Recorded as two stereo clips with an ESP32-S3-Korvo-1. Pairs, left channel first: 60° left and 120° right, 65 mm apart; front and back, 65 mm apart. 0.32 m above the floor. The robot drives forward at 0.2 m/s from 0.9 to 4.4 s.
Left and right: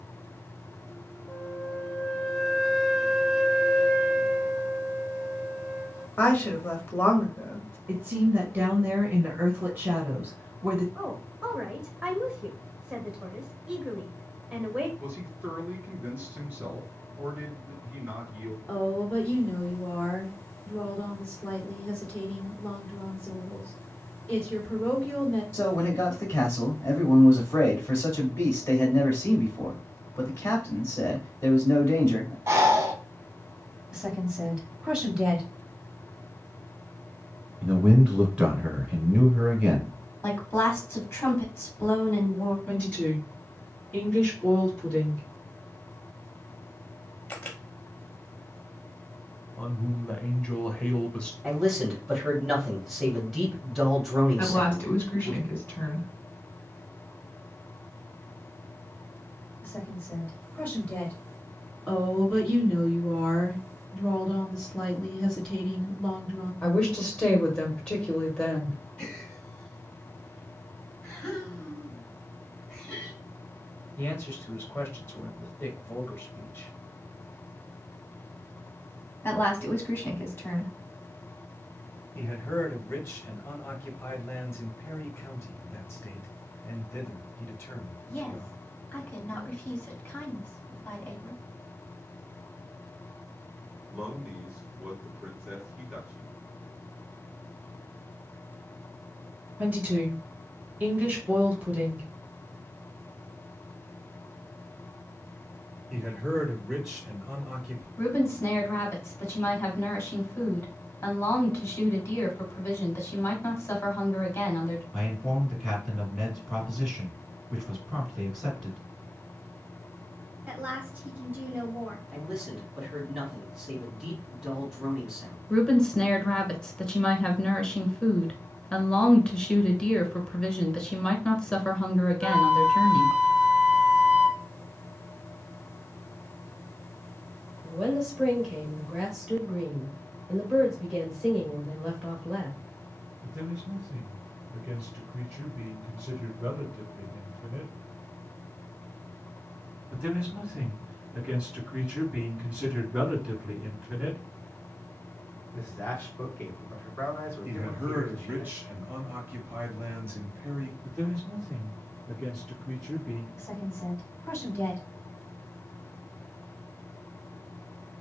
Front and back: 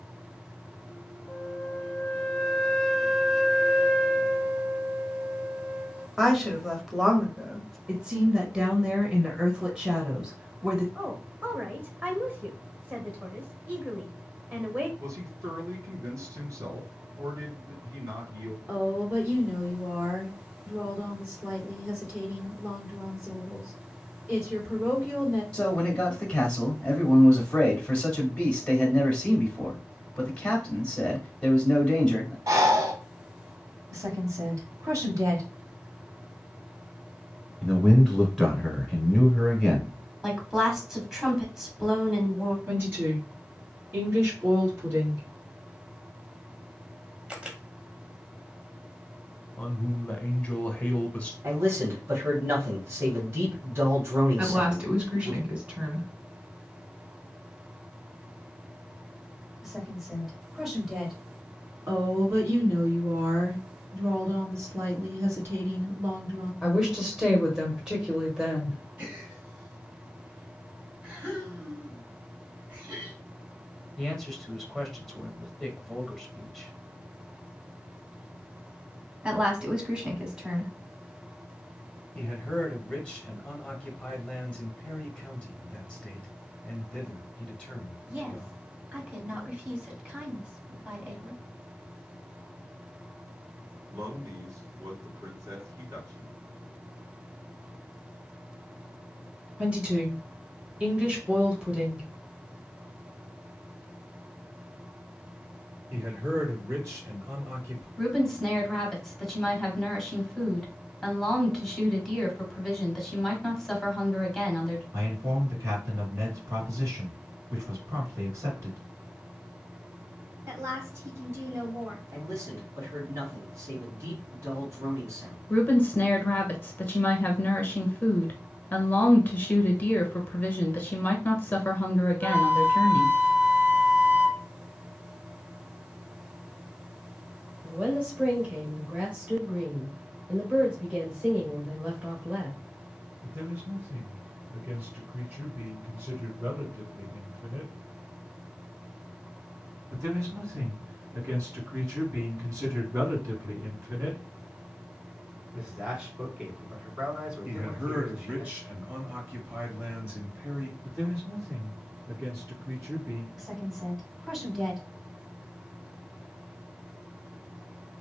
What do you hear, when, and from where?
1.3 s a flute: 20° right, 0.8 m; by 6.1 s 150° right, 0.7 m
6.2 s a woman speaking: 90° left, 1.1 m
7.9 s a woman speaking: 115° right, 1.3 m
10.9 s a woman speaking: 175° right, 1.3 m
15.0 s a man speaking: straight behind, 2.5 m
18.7 s a woman speaking: 125° left, 3 m
25.5 s a man speaking: 65° left, 1.1 m
32.5 s breathing: 160° right, 0.8 m
33.9 s a woman speaking: 165° left, 1.7 m
37.6 s a man speaking: 105° right, 1.0 m
40.2 s a woman speaking: 95° left, 1.6 m
42.7 s a woman speaking: 125° left, 2.5 m
47.3 s a camera shutter: 110° left, 0.9 m
49.6 s a man speaking: 20° left, 0.9 m
51.4 s a man speaking: 155° left, 1.7 m
54.4 s a woman speaking: 115° left, 3 m
59.6 s a woman speaking: 95° left, 1.3 m
61.9 s a woman speaking: 140° left, 2.5 m
66.6 s a woman speaking: 110° left, 1.1 m
69.0 s a gasp: 125° left, 2 m
74.0 s a man speaking: 85° left, 1.2 m
79.2 s a woman speaking: 105° left, 1.8 m
82.2 s a man speaking: 65° left, 1.7 m
88.1 s a woman speaking: 120° left, 2 m
93.8 s a man speaking: 160° left, 2.5 m
99.6 s a woman speaking: 135° right, 1.5 m
105.9 s a man speaking: 155° left, 3 m
108.0 s a woman speaking: 85° left, 1.8 m
114.9 s a man speaking: 145° left, 3 m
120.5 s a woman speaking: 170° right, 1.8 m
122.1 s a man speaking: 160° left, 2.5 m
125.5 s a woman speaking: straight ahead, 0.9 m
132.2 s a flute: 155° right, 0.9 m
137.6 s a woman speaking: 175° left, 1.2 m
143.2 s a man speaking: 170° right, 1.5 m
149.9 s a man speaking: 175° left, 2.5 m
155.5 s a man speaking: 110° left, 3 m
157.4 s a man speaking: 140° right, 1.6 m
160.8 s a man speaking: 145° left, 2.5 m
163.4 s a woman speaking: 95° left, 2 m